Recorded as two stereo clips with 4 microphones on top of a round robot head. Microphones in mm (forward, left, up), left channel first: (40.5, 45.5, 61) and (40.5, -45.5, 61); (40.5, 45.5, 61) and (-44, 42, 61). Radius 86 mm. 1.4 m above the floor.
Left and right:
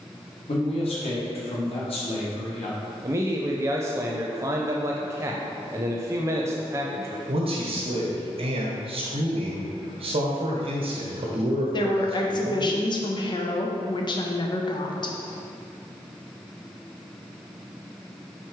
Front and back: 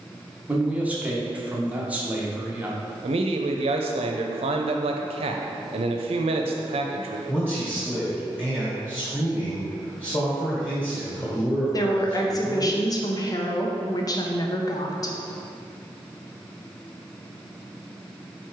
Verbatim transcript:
When we escaped from that slavery, uh, immediately the Icelander climbed up like a cat, and in a few minutes the package was... Once he slid, Anne, screaming, saw for an instant a blur of... There were exhibitions from Harrow, which I never got.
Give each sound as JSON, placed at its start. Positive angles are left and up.
{"t": 0.5, "sound": "a man speaking", "azimuth_deg": 110, "distance_m": 1.4}
{"t": 3.0, "sound": "a man speaking", "azimuth_deg": -160, "distance_m": 0.6}
{"t": 7.3, "sound": "a man speaking", "azimuth_deg": -80, "distance_m": 1.3}
{"t": 11.7, "sound": "a woman speaking", "azimuth_deg": 50, "distance_m": 0.9}